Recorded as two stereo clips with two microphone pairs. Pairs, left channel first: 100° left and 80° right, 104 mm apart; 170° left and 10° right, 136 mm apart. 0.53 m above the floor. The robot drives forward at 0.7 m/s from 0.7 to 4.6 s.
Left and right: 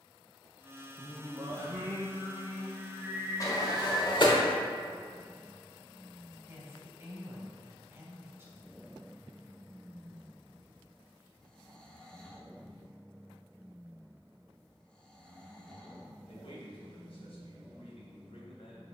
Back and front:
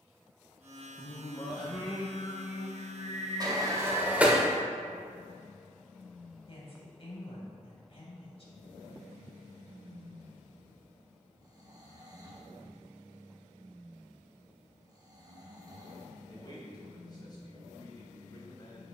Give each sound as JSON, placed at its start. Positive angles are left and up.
{"t": 1.0, "sound": "singing", "azimuth_deg": -120, "distance_m": 2.0}
{"t": 3.4, "sound": "a sliding door", "azimuth_deg": 50, "distance_m": 1.6}
{"t": 6.5, "sound": "a woman speaking", "azimuth_deg": -145, "distance_m": 3.0}
{"t": 11.4, "sound": "snoring", "azimuth_deg": 30, "distance_m": 1.5}
{"t": 16.3, "sound": "a man speaking", "azimuth_deg": 115, "distance_m": 3.0}